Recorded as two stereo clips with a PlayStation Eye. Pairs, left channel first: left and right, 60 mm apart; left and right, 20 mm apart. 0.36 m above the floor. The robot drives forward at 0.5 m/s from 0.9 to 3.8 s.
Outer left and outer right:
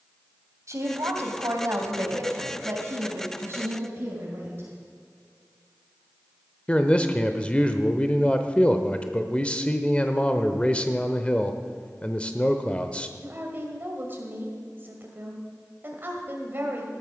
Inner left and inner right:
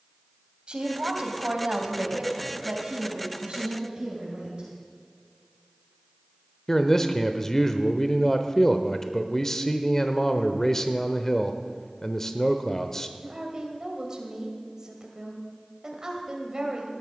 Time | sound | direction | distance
0.7 | a woman speaking | 55° right (ahead or behind) | 2.5 m
3.4 | a woman speaking | 45° right (ahead or behind) | 4 m
6.7 | a man speaking | 20° left (ahead or behind) | 0.8 m
13.2 | a woman speaking | 35° right (ahead or behind) | 2 m